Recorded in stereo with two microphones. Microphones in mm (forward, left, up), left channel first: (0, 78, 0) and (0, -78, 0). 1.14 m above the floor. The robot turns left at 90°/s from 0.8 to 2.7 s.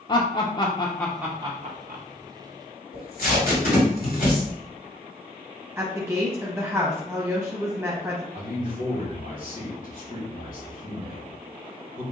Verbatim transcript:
At the gate of the house, Alyosha was met by the I leaned forward in my seat to scrutinize the female, who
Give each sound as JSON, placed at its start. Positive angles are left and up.
{"t": 0.1, "sound": "laughter", "side_deg": 30, "distance_m": 0.5}
{"t": 2.9, "sound": "tape being pulled", "side_deg": 75, "distance_m": 2.0}
{"t": 5.8, "sound": "a woman speaking", "side_deg": -10, "distance_m": 0.8}
{"t": 8.3, "sound": "a man speaking", "side_deg": 60, "distance_m": 1.5}